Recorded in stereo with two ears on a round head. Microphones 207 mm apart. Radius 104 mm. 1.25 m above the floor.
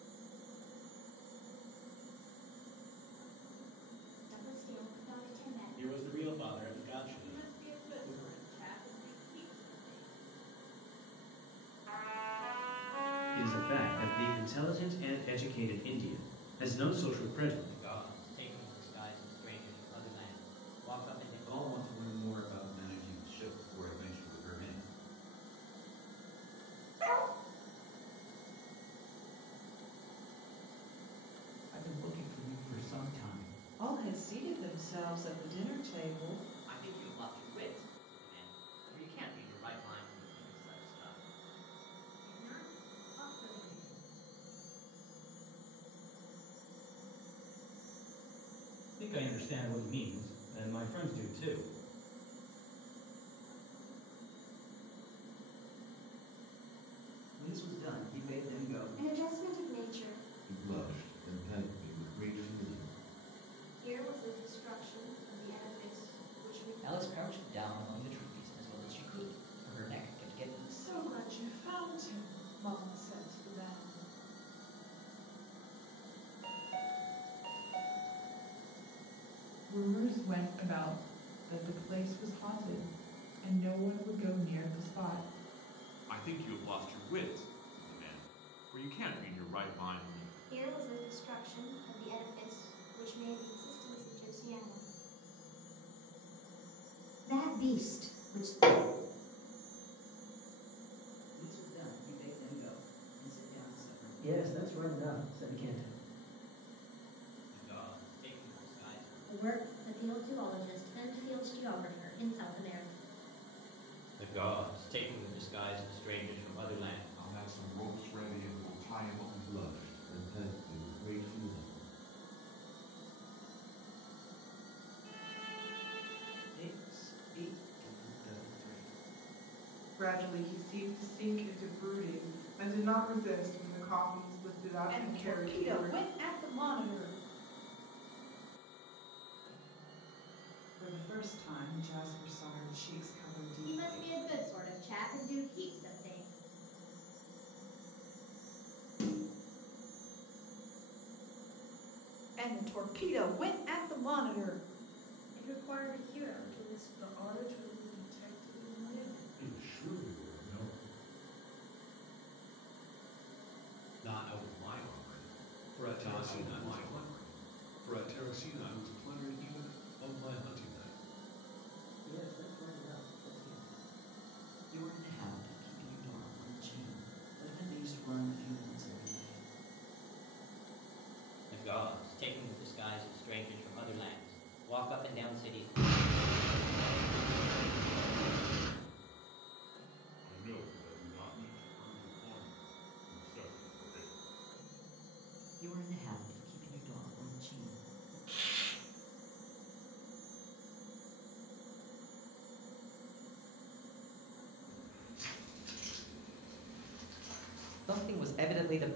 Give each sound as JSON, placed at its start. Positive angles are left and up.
{"t": 4.3, "sound": "a woman speaking", "side_deg": -20, "distance_m": 1.7}
{"t": 5.8, "sound": "a man speaking", "side_deg": -40, "distance_m": 1.8}
{"t": 7.2, "sound": "a woman speaking", "side_deg": 15, "distance_m": 0.8}
{"t": 11.9, "sound": "a trumpet", "side_deg": -65, "distance_m": 1.3}
{"t": 13.3, "sound": "a man speaking", "side_deg": 60, "distance_m": 0.8}
{"t": 17.7, "sound": "a man speaking", "side_deg": 15, "distance_m": 0.8}
{"t": 21.5, "sound": "a man speaking", "side_deg": -60, "distance_m": 1.9}
{"t": 27.0, "sound": "a dog barking", "side_deg": -20, "distance_m": 0.6}
{"t": 31.7, "sound": "a man speaking", "side_deg": -5, "distance_m": 1.5}
{"t": 33.8, "sound": "a woman speaking", "side_deg": -25, "distance_m": 0.9}
{"t": 36.7, "sound": "a man speaking", "side_deg": -60, "distance_m": 1.3}
{"t": 42.2, "sound": "a woman speaking", "side_deg": -70, "distance_m": 1.7}
{"t": 49.0, "sound": "a man speaking", "side_deg": 30, "distance_m": 1.4}
{"t": 57.4, "sound": "a man speaking", "side_deg": -75, "distance_m": 1.3}
{"t": 59.0, "sound": "a woman speaking", "side_deg": -45, "distance_m": 1.7}
{"t": 60.5, "sound": "a man speaking", "side_deg": -40, "distance_m": 1.0}
{"t": 63.8, "sound": "a woman speaking", "side_deg": -55, "distance_m": 1.7}
{"t": 66.8, "sound": "a man speaking", "side_deg": -30, "distance_m": 0.8}
{"t": 70.6, "sound": "a woman speaking", "side_deg": -40, "distance_m": 1.8}
{"t": 76.4, "sound": "a chime", "side_deg": -65, "distance_m": 0.5}
{"t": 79.7, "sound": "a woman speaking", "side_deg": -65, "distance_m": 1.2}
{"t": 86.1, "sound": "a man speaking", "side_deg": 80, "distance_m": 0.6}
{"t": 90.5, "sound": "a woman speaking", "side_deg": -75, "distance_m": 1.0}
{"t": 97.2, "sound": "a woman speaking", "side_deg": 50, "distance_m": 1.2}
{"t": 98.6, "sound": "hammering", "side_deg": 20, "distance_m": 1.1}
{"t": 101.3, "sound": "a man speaking", "side_deg": 60, "distance_m": 1.1}
{"t": 104.2, "sound": "a man speaking", "side_deg": -35, "distance_m": 1.3}
{"t": 107.5, "sound": "a man speaking", "side_deg": 50, "distance_m": 1.1}
{"t": 109.3, "sound": "a woman speaking", "side_deg": 55, "distance_m": 0.9}
{"t": 114.2, "sound": "a man speaking", "side_deg": -20, "distance_m": 0.6}
{"t": 117.2, "sound": "a man speaking", "side_deg": 55, "distance_m": 1.0}
{"t": 119.3, "sound": "a man speaking", "side_deg": -20, "distance_m": 1.0}
{"t": 125.0, "sound": "a violin", "side_deg": -45, "distance_m": 1.5}
{"t": 126.5, "sound": "a woman speaking", "side_deg": 35, "distance_m": 0.7}
{"t": 130.0, "sound": "a woman speaking", "side_deg": -40, "distance_m": 1.9}
{"t": 134.9, "sound": "a woman speaking", "side_deg": -25, "distance_m": 0.8}
{"t": 140.8, "sound": "a woman speaking", "side_deg": -70, "distance_m": 1.0}
{"t": 143.6, "sound": "a woman speaking", "side_deg": 80, "distance_m": 0.8}
{"t": 149.0, "sound": "a snare drum", "side_deg": 50, "distance_m": 0.7}
{"t": 152.4, "sound": "a woman speaking", "side_deg": 0, "distance_m": 0.7}
{"t": 155.3, "sound": "a woman speaking", "side_deg": 30, "distance_m": 1.3}
{"t": 157.0, "sound": "a woman speaking", "side_deg": 60, "distance_m": 1.0}
{"t": 159.4, "sound": "a man speaking", "side_deg": -55, "distance_m": 1.3}
{"t": 164.0, "sound": "a man speaking", "side_deg": 30, "distance_m": 0.8}
{"t": 166.0, "sound": "a man speaking", "side_deg": 45, "distance_m": 0.8}
{"t": 172.1, "sound": "a man speaking", "side_deg": 20, "distance_m": 0.7}
{"t": 174.7, "sound": "a man speaking", "side_deg": -65, "distance_m": 1.0}
{"t": 179.1, "sound": "a bell", "side_deg": 60, "distance_m": 0.7}
{"t": 181.5, "sound": "a man speaking", "side_deg": 25, "distance_m": 0.7}
{"t": 185.8, "sound": "an explosion", "side_deg": -65, "distance_m": 1.4}
{"t": 190.2, "sound": "a man speaking", "side_deg": -75, "distance_m": 1.6}
{"t": 195.6, "sound": "a man speaking", "side_deg": -5, "distance_m": 0.6}
{"t": 198.3, "sound": "a hiss", "side_deg": -65, "distance_m": 1.0}
{"t": 204.7, "sound": "keys jangling", "side_deg": -5, "distance_m": 0.8}
{"t": 207.9, "sound": "a man speaking", "side_deg": -30, "distance_m": 0.5}